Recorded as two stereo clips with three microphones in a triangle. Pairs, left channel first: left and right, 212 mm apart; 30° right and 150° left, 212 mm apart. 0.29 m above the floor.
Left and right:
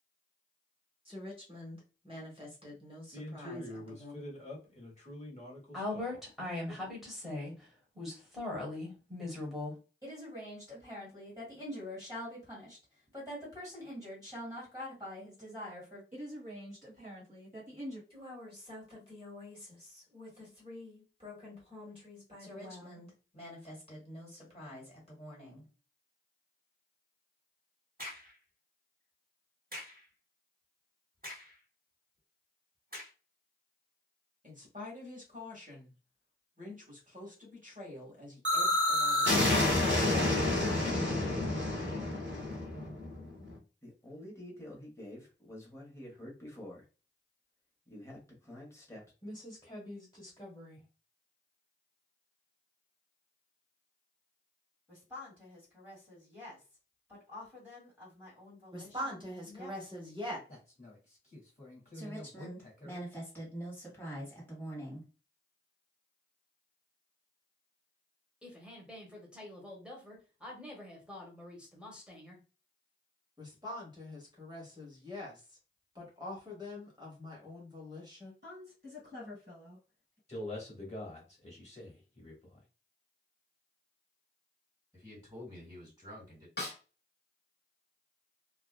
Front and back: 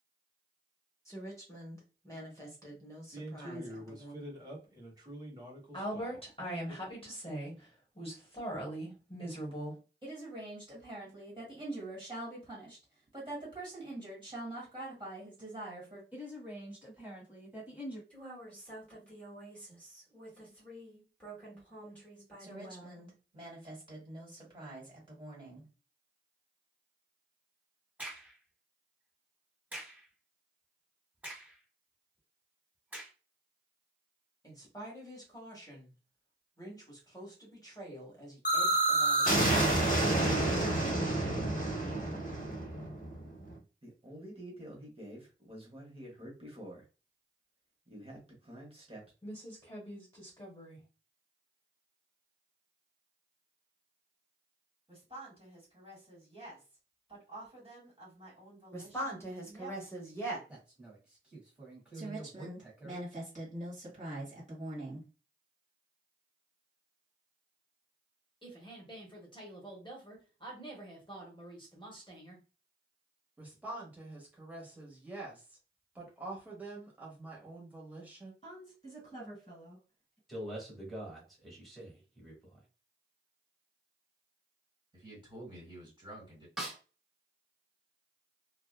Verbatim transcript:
To Richmond manifested no The surprise interior at the was warm. fitted up in a truly nautical Albert, style. I am happy to say, was thoroughly miserable. It is arranged, apparently, that the injurer shall be punished, but that the person injured shall not gratify his desire for... It is arranged, apparently, that the injured... Two hours south of the oasis, with the three broken palm trees by the well. To Richmond manifested no surprise at the warning. In spite of his caution, Wrench was close to betrayal as he edged around the... The only detail he gave was what he had heard before. You had to climb steps. Missus Kevy's discovery. Respond to his caresses, yes, but offer them of my own volition. Respond to his caresses, yes. That's no excuse for including Sir Richmond manifested no surprise at the warning. If it hadn't been for the tale of old Duffer, I'd never have thought of Maurice the Mustanger. Respond to his caresses, yes, but offer them of my own volition. Hans is a clever fellow. Still less of the gods, as you say, he replied. If he had told me that he was drunk and did...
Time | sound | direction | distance
1.1 | a woman speaking | 85° right | 1.1 m
3.1 | a man speaking | 95° left | 1.0 m
5.7 | a woman speaking | straight ahead | 1.1 m
10.0 | a woman speaking | 155° right | 1.8 m
16.1 | a woman speaking | 130° right | 1.5 m
18.1 | a woman speaking | 105° right | 1.6 m
22.4 | a woman speaking | 110° left | 1.7 m
28.0 | a crack | 125° right | 1.0 m
34.4 | a woman speaking | 95° right | 1.1 m
38.5 | an explosion | 75° right | 0.8 m
43.8 | a man speaking | 150° left | 0.9 m
49.2 | a woman speaking | 35° left | 1.2 m
54.9 | a woman speaking | 165° right | 1.7 m
58.7 | a woman speaking | 85° right | 0.9 m
60.5 | a man speaking | 70° left | 1.3 m
61.9 | a woman speaking | 165° left | 1.5 m
68.4 | a woman speaking | 10° right | 0.9 m
73.4 | a woman speaking | 135° right | 1.0 m
78.4 | a woman speaking | 80° right | 1.8 m
80.3 | a man speaking | 60° left | 1.1 m
84.9 | a man speaking | 150° right | 1.9 m
86.6 | a snare drum | 60° left | 0.8 m